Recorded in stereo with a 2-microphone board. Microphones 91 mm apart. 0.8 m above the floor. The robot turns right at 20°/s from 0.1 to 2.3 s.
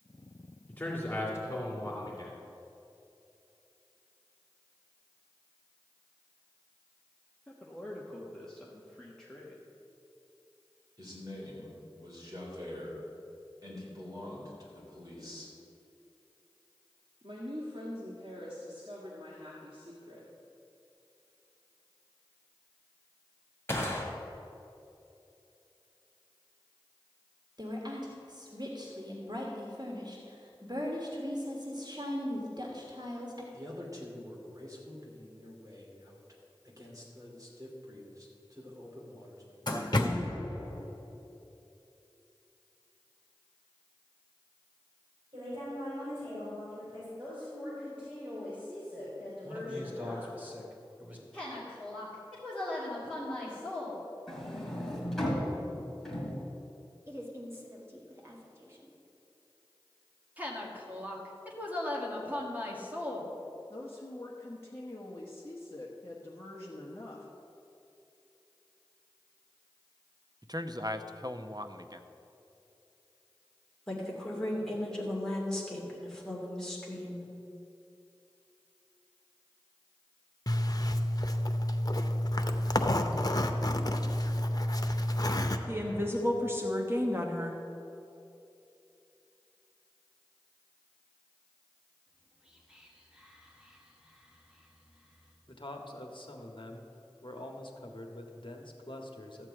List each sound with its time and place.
0.7 s a man speaking: 20° left, 3 m; by 2.3 s 50° left, 3 m
7.5 s a man speaking: 5° left (ahead or behind), 1.2 m
11.0 s a man speaking: 40° right (ahead or behind), 3.5 m
17.2 s a woman speaking: 75° right (ahead or behind), 1.5 m
23.7 s a gunshot: 25° left (ahead or behind), 2 m
27.6 s a woman speaking: 50° right (ahead or behind), 1.4 m
33.5 s a man speaking: 40° right (ahead or behind), 2.5 m
39.7 s a door slam: 50° left (ahead or behind), 1.7 m
45.3 s a woman speaking: 60° right (ahead or behind), 4.5 m
47.2 s a woman speaking: 15° right (ahead or behind), 4 m
49.4 s a man speaking: 15° right (ahead or behind), 2.5 m
51.3 s a woman speaking: centre (ahead or behind), 2.5 m
54.3 s a sliding door: 5° left (ahead or behind), 3.5 m
57.1 s a woman speaking: 25° right (ahead or behind), 2.0 m
60.4 s a woman speaking: 15° right (ahead or behind), 1.9 m
63.7 s a woman speaking: 30° left (ahead or behind), 1.2 m
70.4 s a man speaking: 45° right (ahead or behind), 0.6 m
73.9 s a woman speaking: 5° left (ahead or behind), 2.5 m
80.5 s a zipper: 40° left (ahead or behind), 0.6 m
85.7 s a woman speaking: 25° right (ahead or behind), 0.9 m
92.1 s whispering: 10° right (ahead or behind), 1.6 m
95.5 s a man speaking: 60° left (ahead or behind), 1.3 m